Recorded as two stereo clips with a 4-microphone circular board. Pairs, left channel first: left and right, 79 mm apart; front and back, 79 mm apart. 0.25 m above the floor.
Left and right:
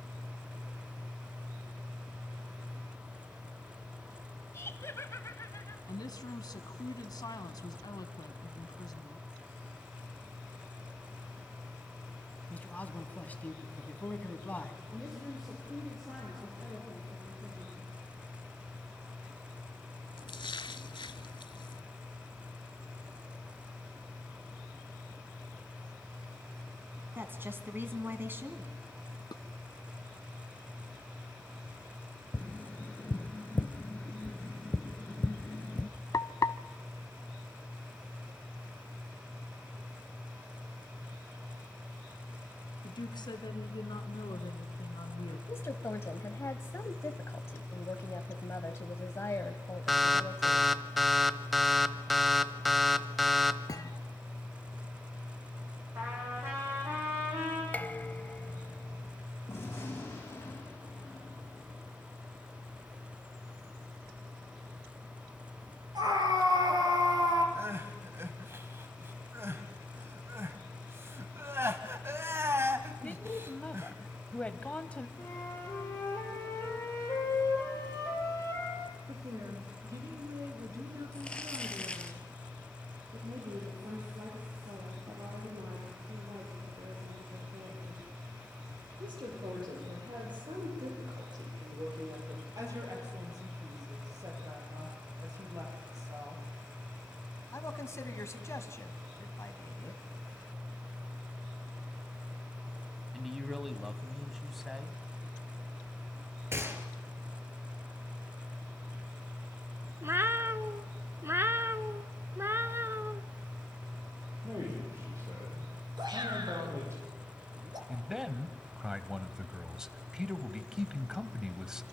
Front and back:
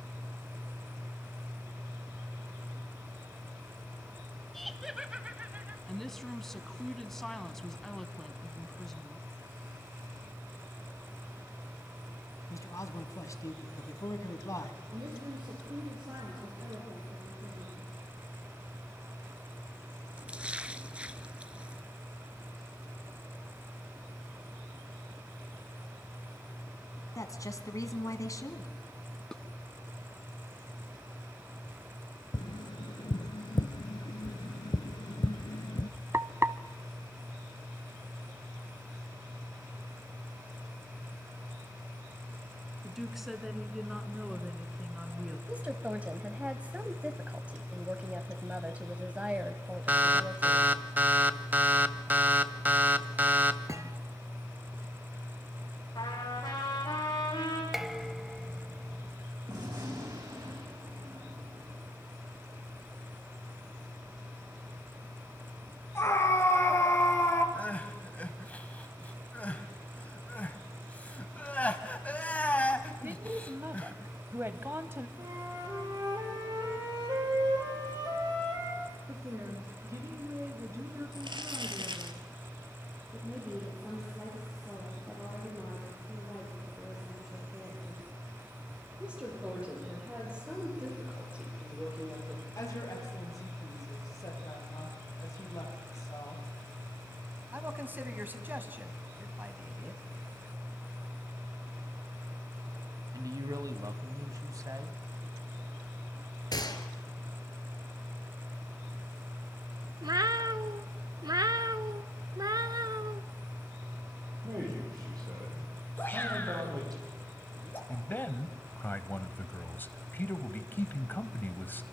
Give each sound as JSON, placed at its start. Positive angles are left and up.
{"t": 4.5, "sound": "laughter", "azimuth_deg": 80, "distance_m": 1.4}
{"t": 5.9, "sound": "a woman speaking", "azimuth_deg": 85, "distance_m": 1.5}
{"t": 12.5, "sound": "a man speaking", "azimuth_deg": 25, "distance_m": 2.0}
{"t": 14.9, "sound": "a woman speaking", "azimuth_deg": -175, "distance_m": 5.5}
{"t": 20.2, "sound": "a splash", "azimuth_deg": 105, "distance_m": 0.6}
{"t": 27.1, "sound": "a woman speaking", "azimuth_deg": -35, "distance_m": 2.0}
{"t": 29.3, "sound": "dishes clattering", "azimuth_deg": 80, "distance_m": 1.8}
{"t": 32.3, "sound": "tapping", "azimuth_deg": 20, "distance_m": 0.7}
{"t": 36.1, "sound": "frying", "azimuth_deg": 125, "distance_m": 0.7}
{"t": 42.8, "sound": "a woman speaking", "azimuth_deg": 90, "distance_m": 2.5}
{"t": 45.5, "sound": "a woman speaking", "azimuth_deg": 115, "distance_m": 1.1}
{"t": 49.9, "sound": "an alarm", "azimuth_deg": -175, "distance_m": 0.9}
{"t": 53.7, "sound": "a thud", "azimuth_deg": 130, "distance_m": 1.5}
{"t": 56.0, "sound": "a trumpet", "azimuth_deg": -30, "distance_m": 7.0}
{"t": 57.7, "sound": "dishes clattering", "azimuth_deg": 95, "distance_m": 0.6}
{"t": 59.5, "sound": "a gunshot", "azimuth_deg": 150, "distance_m": 9.5}
{"t": 66.0, "sound": "a scream", "azimuth_deg": -60, "distance_m": 4.0}
{"t": 67.5, "sound": "crying", "azimuth_deg": -60, "distance_m": 1.5}
{"t": 73.0, "sound": "a woman speaking", "azimuth_deg": 150, "distance_m": 1.1}
{"t": 75.2, "sound": "a flute", "azimuth_deg": 150, "distance_m": 5.5}
{"t": 79.1, "sound": "a woman speaking", "azimuth_deg": -135, "distance_m": 4.0}
{"t": 81.1, "sound": "crumpling", "azimuth_deg": 165, "distance_m": 1.7}
{"t": 83.1, "sound": "a woman speaking", "azimuth_deg": -95, "distance_m": 6.0}
{"t": 89.0, "sound": "a woman speaking", "azimuth_deg": -105, "distance_m": 8.0}
{"t": 92.5, "sound": "a woman speaking", "azimuth_deg": -50, "distance_m": 7.5}
{"t": 97.5, "sound": "a man speaking", "azimuth_deg": 125, "distance_m": 2.0}
{"t": 103.1, "sound": "a man speaking", "azimuth_deg": -175, "distance_m": 1.5}
{"t": 106.5, "sound": "a gunshot", "azimuth_deg": -30, "distance_m": 2.0}
{"t": 110.0, "sound": "a cat meowing", "azimuth_deg": -150, "distance_m": 0.8}
{"t": 114.4, "sound": "a man speaking", "azimuth_deg": -145, "distance_m": 9.5}
{"t": 116.0, "sound": "a shout", "azimuth_deg": -65, "distance_m": 3.0}
{"t": 117.9, "sound": "a man speaking", "azimuth_deg": -20, "distance_m": 1.1}